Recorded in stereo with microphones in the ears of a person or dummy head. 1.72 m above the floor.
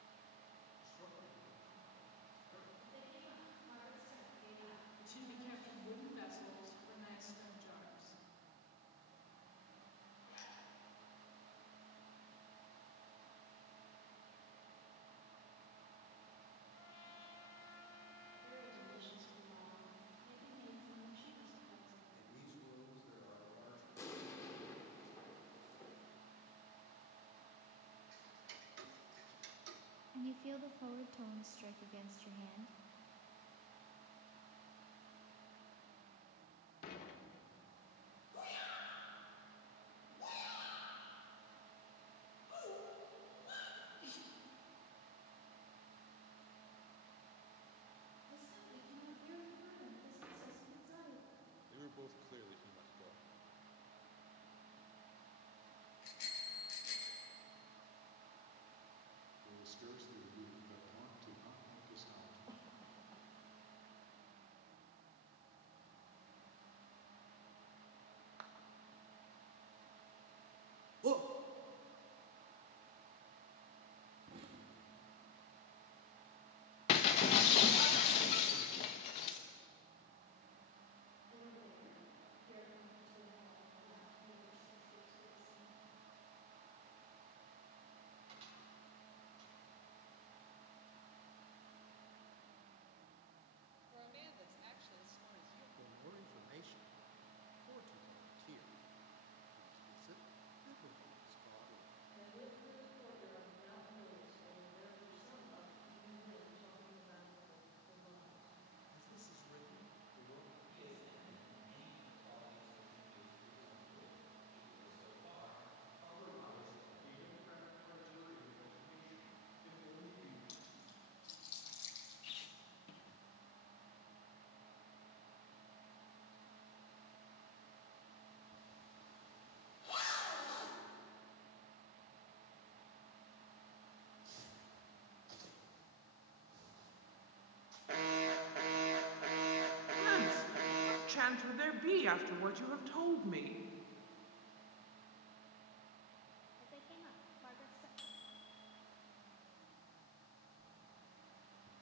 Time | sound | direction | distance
0.8 | a man speaking | 25° left (ahead or behind) | 5 m
2.8 | a woman speaking | 35° right (ahead or behind) | 6 m
5.0 | a woman speaking | 85° left | 5 m
10.2 | a zipper | 70° left (ahead or behind) | 7.5 m
16.7 | a trumpet | 20° left (ahead or behind) | 1.7 m
18.4 | a woman speaking | 65° right (ahead or behind) | 5.5 m
22.1 | a man speaking | 70° left (ahead or behind) | 7.5 m
24.0 | an explosion | 20° left (ahead or behind) | 2 m
28.1 | ticking | 60° right (ahead or behind) | 1.1 m
30.1 | a woman speaking | 35° right (ahead or behind) | 0.6 m
36.8 | dishes clattering | 35° left (ahead or behind) | 1.2 m
38.3 | a shout | 55° left (ahead or behind) | 5.5 m
43.8 | a sneeze | 20° left (ahead or behind) | 6.5 m
48.3 | a woman speaking | 55° right (ahead or behind) | 4 m
50.2 | dishes clattering | 10° right (ahead or behind) | 1.4 m
51.7 | a man speaking | 25° right (ahead or behind) | 1.2 m
56.0 | a bicycle bell | 65° left (ahead or behind) | 8 m
59.4 | a man speaking | 65° right (ahead or behind) | 3 m
62.5 | a cough | 20° right (ahead or behind) | 2.5 m
68.4 | a clap | 45° right (ahead or behind) | 1.1 m
71.0 | a shout | 45° right (ahead or behind) | 0.8 m
74.3 | an explosion | 35° right (ahead or behind) | 1.3 m
76.9 | breaking glass | 25° left (ahead or behind) | 1.0 m
81.3 | a woman speaking | 35° right (ahead or behind) | 6.5 m
88.3 | a cupboard door | 40° right (ahead or behind) | 6.5 m
93.9 | a woman speaking | 35° right (ahead or behind) | 1.9 m
95.8 | a man speaking | 75° right (ahead or behind) | 1.4 m
102.1 | a woman speaking | 10° left (ahead or behind) | 8 m
108.9 | a man speaking | 60° left (ahead or behind) | 2.5 m
110.5 | a man speaking | 35° right (ahead or behind) | 8 m
116.1 | a man speaking | 85° left | 6 m
120.5 | chewing | 40° left (ahead or behind) | 10 m
122.2 | a squeak | 30° left (ahead or behind) | 0.8 m
128.5 | a zipper | 35° left (ahead or behind) | 4.5 m
134.2 | footsteps | 45° right (ahead or behind) | 3.5 m
137.9 | an alarm | 35° right (ahead or behind) | 1.2 m
140.0 | a woman speaking | 75° right (ahead or behind) | 1.6 m
146.6 | a woman speaking | 10° left (ahead or behind) | 1.1 m
148.0 | a microwave | 5° left (ahead or behind) | 1.2 m
150.6 | a whoosh | 35° right (ahead or behind) | 2.5 m